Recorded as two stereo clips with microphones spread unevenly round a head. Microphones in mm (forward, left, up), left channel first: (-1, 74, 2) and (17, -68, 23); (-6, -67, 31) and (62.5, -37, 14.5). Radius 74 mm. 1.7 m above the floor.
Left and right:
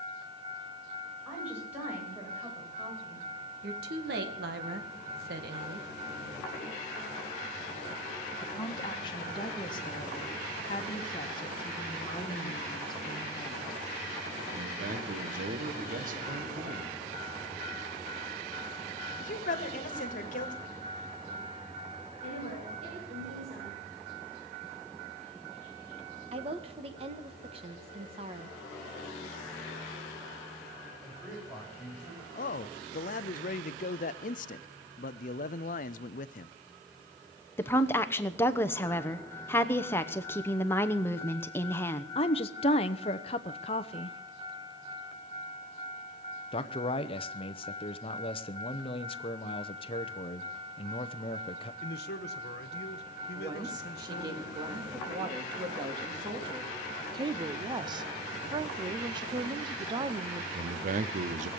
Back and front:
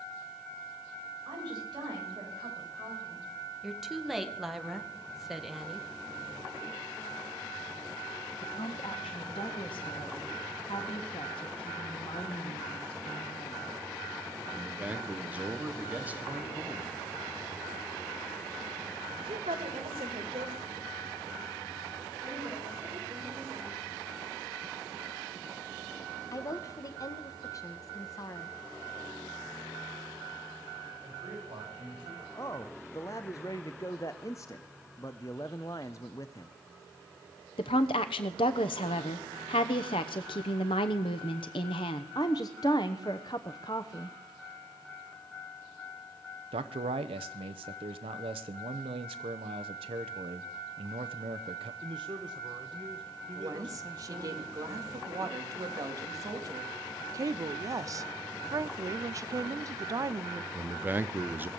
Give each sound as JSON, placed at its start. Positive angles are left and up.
{"t": 1.2, "sound": "a woman speaking", "azimuth_deg": 0, "distance_m": 8.0}
{"t": 3.6, "sound": "a woman speaking", "azimuth_deg": -65, "distance_m": 2.0}
{"t": 8.4, "sound": "a woman speaking", "azimuth_deg": 160, "distance_m": 1.5}
{"t": 14.5, "sound": "a man speaking", "azimuth_deg": -50, "distance_m": 1.4}
{"t": 19.2, "sound": "a woman speaking", "azimuth_deg": 60, "distance_m": 1.8}
{"t": 22.2, "sound": "a woman speaking", "azimuth_deg": -35, "distance_m": 5.5}
{"t": 26.3, "sound": "a woman speaking", "azimuth_deg": -130, "distance_m": 1.2}
{"t": 31.0, "sound": "a man speaking", "azimuth_deg": 5, "distance_m": 8.5}
{"t": 32.3, "sound": "a man speaking", "azimuth_deg": 135, "distance_m": 0.6}
{"t": 37.6, "sound": "a woman speaking", "azimuth_deg": 175, "distance_m": 0.9}
{"t": 42.1, "sound": "a woman speaking", "azimuth_deg": 155, "distance_m": 0.8}
{"t": 46.5, "sound": "a man speaking", "azimuth_deg": 40, "distance_m": 0.8}
{"t": 51.8, "sound": "a man speaking", "azimuth_deg": 75, "distance_m": 1.4}
{"t": 53.4, "sound": "a woman speaking", "azimuth_deg": -20, "distance_m": 2.0}
{"t": 57.1, "sound": "a woman speaking", "azimuth_deg": -25, "distance_m": 0.6}
{"t": 60.5, "sound": "a man speaking", "azimuth_deg": -45, "distance_m": 0.7}